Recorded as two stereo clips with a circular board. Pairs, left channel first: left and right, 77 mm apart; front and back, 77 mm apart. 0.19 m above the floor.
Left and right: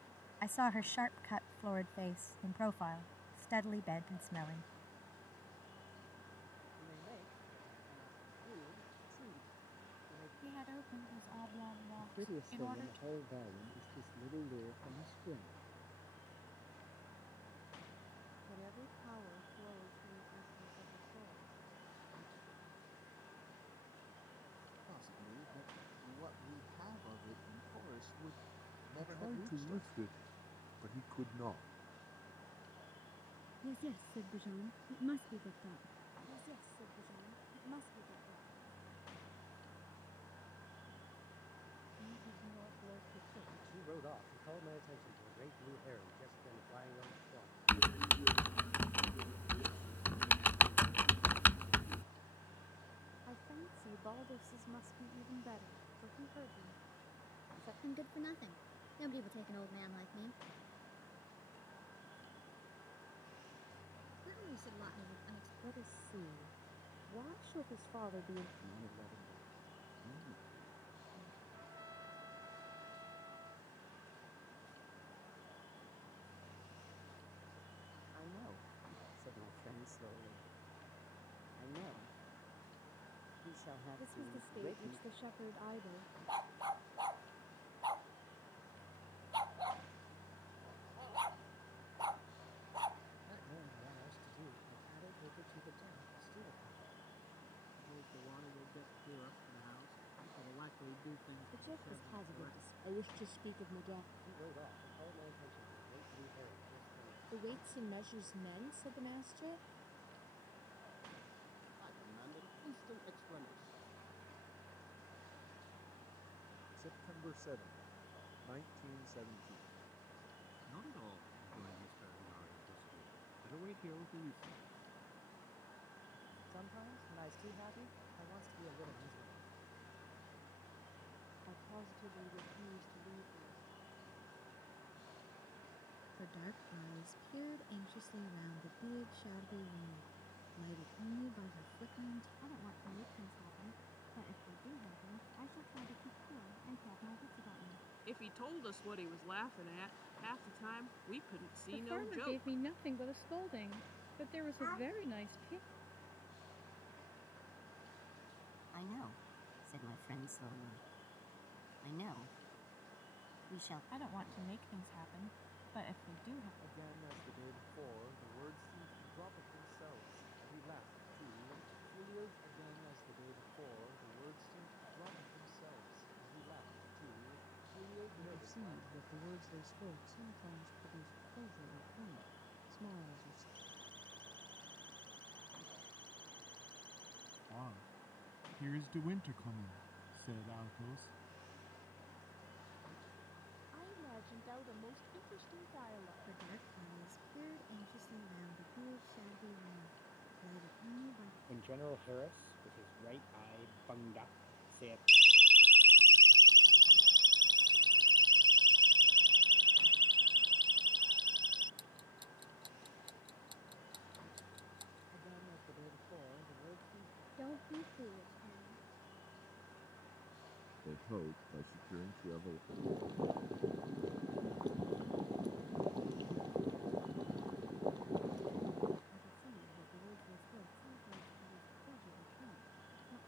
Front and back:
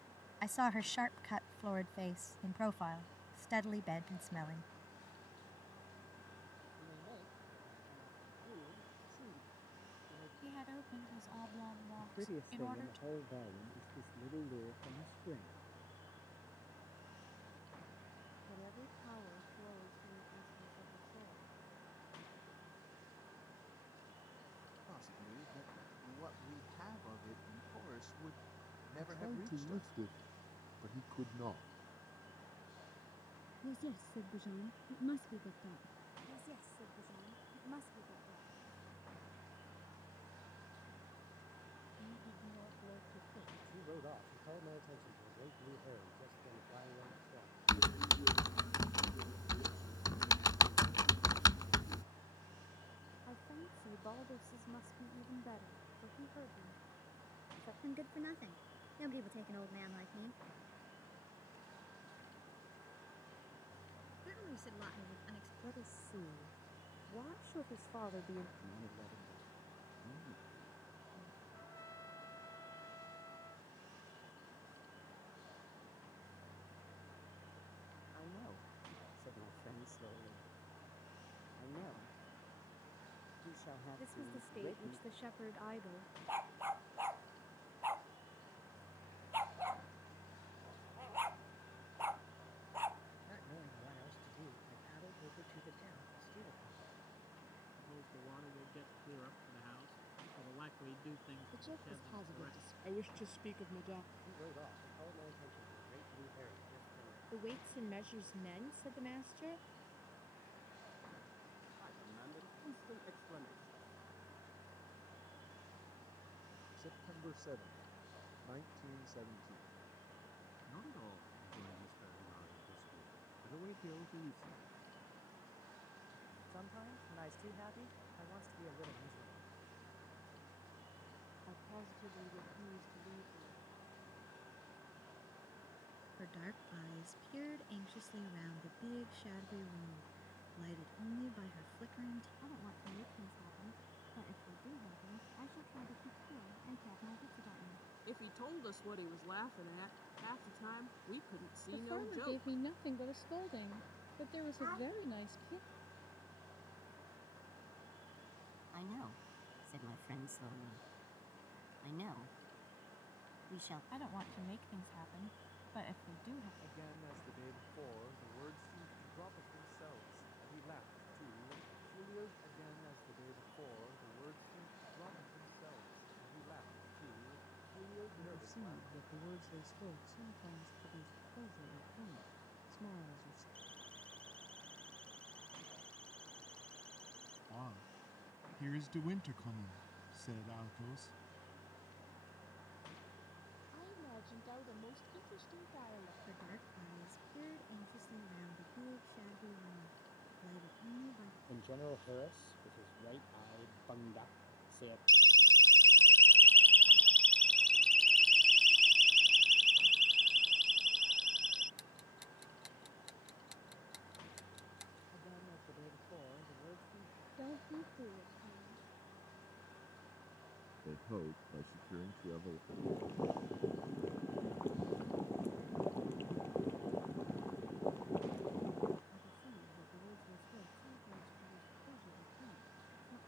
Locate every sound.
0.4 s a woman speaking: 85° left
6.8 s a man speaking: 150° right
10.4 s a woman speaking: 105° right
12.0 s a man speaking: 65° right
18.5 s a woman speaking: 40° right
24.9 s a man speaking: 100° right
29.0 s a man speaking: 150° right
33.6 s a woman speaking: 25° right
36.3 s a woman speaking: 120° right
42.0 s a man speaking: 20° right
43.6 s a man speaking: 170° right
47.7 s typing on a keyboard: 30° left
53.3 s a woman speaking: 40° right
57.8 s a woman speaking: 125° left
64.2 s a woman speaking: 100° right
65.6 s a woman speaking: 60° right
68.6 s a man speaking: 70° right
71.5 s a trumpet: 50° right
78.1 s a woman speaking: 45° right
84.0 s a woman speaking: 95° right
86.3 s a dog barking: 120° right
93.3 s a man speaking: 75° right
97.8 s a man speaking: 75° left
101.5 s a woman speaking: 150° right
102.8 s a woman speaking: 100° right
104.1 s a man speaking: 110° right
107.3 s a woman speaking: 105° right
111.8 s a man speaking: 125° right
116.8 s a man speaking: 145° right
120.7 s a man speaking: 30° right
126.5 s a man speaking: 120° right
131.5 s a woman speaking: 135° right
136.2 s a woman speaking: 90° left
142.4 s a woman speaking: 45° left
148.1 s a woman speaking: 15° left
151.7 s a woman speaking: 20° right
154.6 s a child speaking: 140° left
158.7 s a woman speaking: 130° left
163.9 s a woman speaking: 45° left
166.6 s a man speaking: 55° right
172.4 s a man speaking: 70° right
178.2 s a woman speaking: 50° right
183.6 s a siren: 75° right; by 187.4 s 80° right
187.5 s a man speaking: 85° right
193.7 s a woman speaking: 20° right
196.3 s a woman speaking: 50° right
201.5 s a man speaking: 20° right
205.1 s a siren: 5° right; by 211.7 s 100° right
211.8 s ticking: 100° right
215.1 s a man speaking: 65° right
217.4 s a woman speaking: 165° right
220.8 s a man speaking: 135° right
222.7 s boiling: 60° right
229.1 s a woman speaking: 25° right